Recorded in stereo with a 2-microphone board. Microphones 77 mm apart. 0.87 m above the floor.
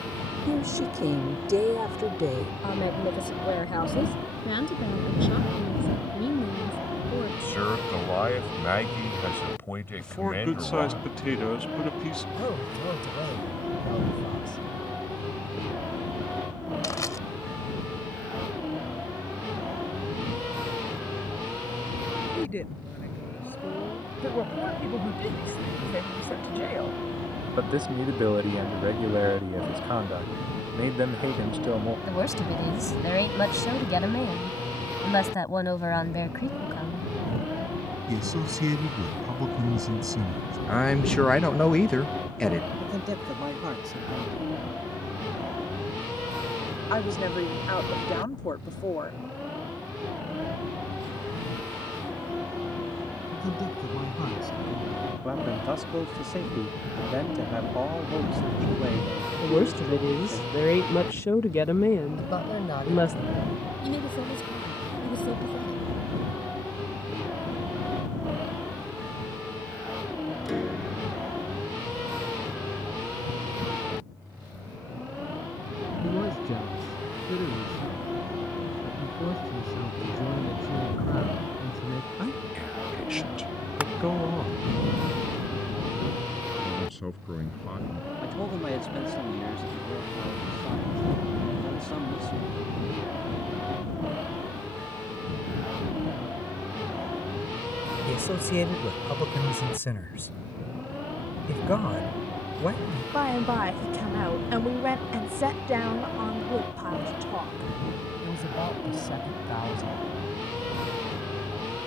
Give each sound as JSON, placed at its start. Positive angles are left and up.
{"t": 0.5, "sound": "a woman speaking", "side_deg": -40}
{"t": 2.6, "sound": "a woman speaking", "side_deg": 70}
{"t": 4.5, "sound": "a woman speaking", "side_deg": 80}
{"t": 7.4, "sound": "a man speaking", "side_deg": 25}
{"t": 10.0, "sound": "a man speaking", "side_deg": 10}
{"t": 12.3, "sound": "a man speaking", "side_deg": 70}
{"t": 16.8, "sound": "crushing", "side_deg": 45}
{"t": 22.3, "sound": "a woman speaking", "side_deg": 25}
{"t": 24.2, "sound": "a woman speaking", "side_deg": 25}
{"t": 27.6, "sound": "a man speaking", "side_deg": -70}
{"t": 32.1, "sound": "a woman speaking", "side_deg": 45}
{"t": 38.1, "sound": "a man speaking", "side_deg": -50}
{"t": 40.7, "sound": "a man speaking", "side_deg": 10}
{"t": 42.8, "sound": "a man speaking", "side_deg": -50}
{"t": 46.9, "sound": "a woman speaking", "side_deg": 60}
{"t": 53.3, "sound": "a man speaking", "side_deg": 60}
{"t": 55.2, "sound": "a man speaking", "side_deg": -5}
{"t": 59.4, "sound": "a woman speaking", "side_deg": 35}
{"t": 62.2, "sound": "a woman speaking", "side_deg": 80}
{"t": 63.8, "sound": "a woman speaking", "side_deg": 85}
{"t": 70.5, "sound": "a piano", "side_deg": 0}
{"t": 76.0, "sound": "a man speaking", "side_deg": 50}
{"t": 82.2, "sound": "a man speaking", "side_deg": -10}
{"t": 83.8, "sound": "crushing", "side_deg": -20}
{"t": 86.6, "sound": "a man speaking", "side_deg": 0}
{"t": 88.2, "sound": "a man speaking", "side_deg": 15}
{"t": 98.1, "sound": "a man speaking", "side_deg": 30}
{"t": 103.1, "sound": "a woman speaking", "side_deg": -30}
{"t": 108.2, "sound": "a man speaking", "side_deg": 65}